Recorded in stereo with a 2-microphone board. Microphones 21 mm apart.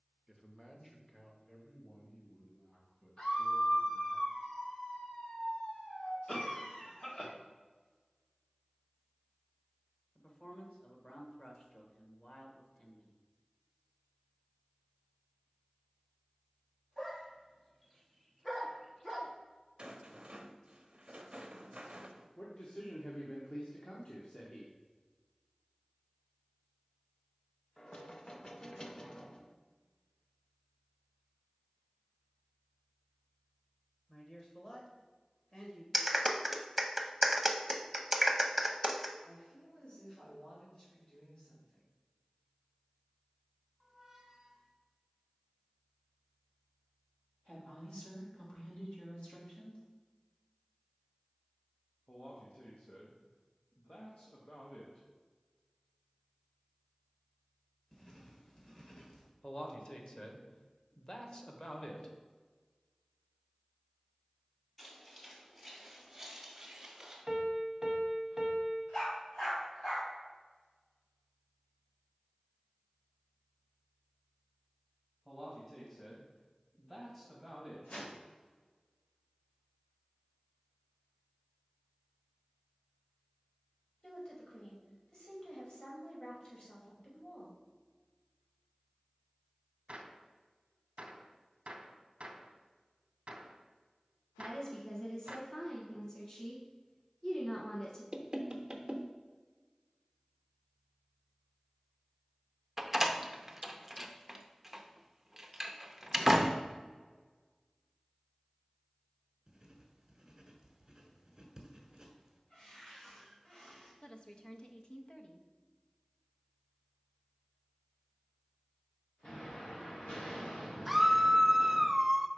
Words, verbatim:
If a man should count everyone he would lack but four that would have The performance of a brown thrush drove him wild with envy. "What decision have you been pleased to come to?" said he. "My dear Spilett, and you..." I feel as if I wanted to be doing something. Have I, sir, comprehended your instructions? Lafayette said, "That's about it." Lafayette said, "That's about it." Lafayette said, "That's about it." He looked at the Queen, who seemed to have suddenly wrapped herself up in wool. "That is because it is so fine," answered she. "You do not want it to..." Let us return to eighteen thirty.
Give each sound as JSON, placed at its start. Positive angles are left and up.
{"t": 0.3, "sound": "a man speaking", "side_deg": 5, "distance_m": 0.8}
{"t": 3.2, "sound": "a scream", "side_deg": 70, "distance_m": 1.7}
{"t": 6.3, "sound": "a cough", "side_deg": 40, "distance_m": 1.6}
{"t": 10.2, "sound": "a man speaking", "side_deg": 50, "distance_m": 1.3}
{"t": 17.0, "sound": "a dog barking", "side_deg": 10, "distance_m": 0.9}
{"t": 19.8, "sound": "a rattle", "side_deg": -60, "distance_m": 0.5}
{"t": 22.4, "sound": "a man speaking", "side_deg": 60, "distance_m": 0.9}
{"t": 27.8, "sound": "knocking", "side_deg": 35, "distance_m": 0.5}
{"t": 34.1, "sound": "a man speaking", "side_deg": 45, "distance_m": 1.2}
{"t": 35.9, "sound": "a clap", "side_deg": -5, "distance_m": 0.6}
{"t": 39.2, "sound": "a woman speaking", "side_deg": 80, "distance_m": 2.5}
{"t": 43.8, "sound": "a squeak", "side_deg": -10, "distance_m": 0.9}
{"t": 47.5, "sound": "a woman speaking", "side_deg": 80, "distance_m": 2.5}
{"t": 52.1, "sound": "a man speaking", "side_deg": 75, "distance_m": 0.9}
{"t": 57.9, "sound": "writing", "side_deg": 50, "distance_m": 2.0}
{"t": 59.4, "sound": "a man speaking", "side_deg": 40, "distance_m": 1.0}
{"t": 64.8, "sound": "footsteps", "side_deg": 15, "distance_m": 2.5}
{"t": 67.3, "sound": "a piano", "side_deg": -30, "distance_m": 0.8}
{"t": 68.9, "sound": "a dog barking", "side_deg": 50, "distance_m": 3.0}
{"t": 75.2, "sound": "a man speaking", "side_deg": 5, "distance_m": 1.3}
{"t": 77.9, "sound": "a whoosh", "side_deg": 80, "distance_m": 1.2}
{"t": 84.0, "sound": "a woman speaking", "side_deg": 60, "distance_m": 2.5}
{"t": 89.9, "sound": "a gunshot", "side_deg": -75, "distance_m": 0.7}
{"t": 94.4, "sound": "a woman speaking", "side_deg": 30, "distance_m": 1.3}
{"t": 98.1, "sound": "knocking", "side_deg": -40, "distance_m": 0.7}
{"t": 102.8, "sound": "a door slam", "side_deg": -10, "distance_m": 0.5}
{"t": 109.5, "sound": "writing", "side_deg": -30, "distance_m": 1.3}
{"t": 112.5, "sound": "a cupboard door", "side_deg": 55, "distance_m": 2.0}
{"t": 114.0, "sound": "a woman speaking", "side_deg": 55, "distance_m": 0.7}
{"t": 119.2, "sound": "an explosion", "side_deg": 70, "distance_m": 1.3}
{"t": 120.9, "sound": "a scream", "side_deg": -15, "distance_m": 0.5}